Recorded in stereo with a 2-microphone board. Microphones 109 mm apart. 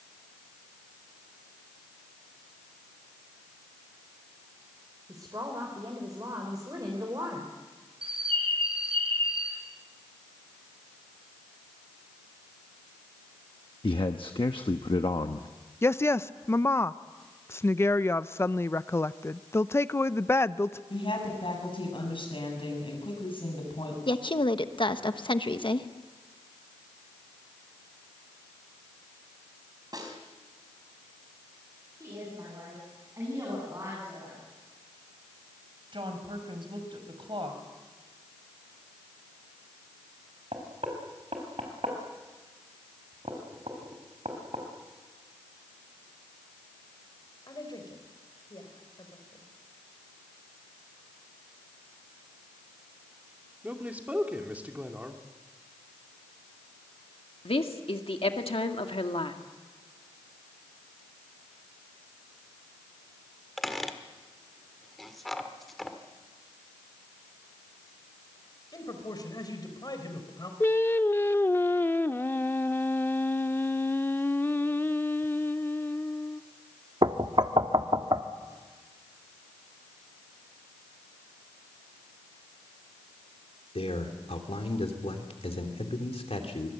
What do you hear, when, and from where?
5.1 s a woman speaking: 40° right (ahead or behind), 3.5 m
8.0 s a bird: 65° right (ahead or behind), 3 m
13.8 s a man speaking: 55° left (ahead or behind), 0.9 m
15.8 s a woman speaking: 25° left (ahead or behind), 0.5 m
20.9 s a woman speaking: 60° left (ahead or behind), 7.5 m
24.1 s a woman speaking: 55° left (ahead or behind), 1.1 m
29.9 s a snare drum: 40° right (ahead or behind), 4.5 m
32.0 s a woman speaking: 35° right (ahead or behind), 9.5 m
35.9 s a woman speaking: 55° right (ahead or behind), 4.5 m
40.5 s knocking: 85° right, 4.5 m
47.5 s a woman speaking: 45° left (ahead or behind), 5 m
53.6 s a man speaking: 15° right (ahead or behind), 2.5 m
57.5 s a woman speaking: 70° left (ahead or behind), 2.0 m
63.6 s a squeak: centre (ahead or behind), 1.8 m
68.7 s a man speaking: 40° left (ahead or behind), 4 m
70.6 s singing: 20° left (ahead or behind), 0.7 m
77.0 s knocking: 50° right (ahead or behind), 1.0 m
83.8 s a man speaking: 80° left, 3 m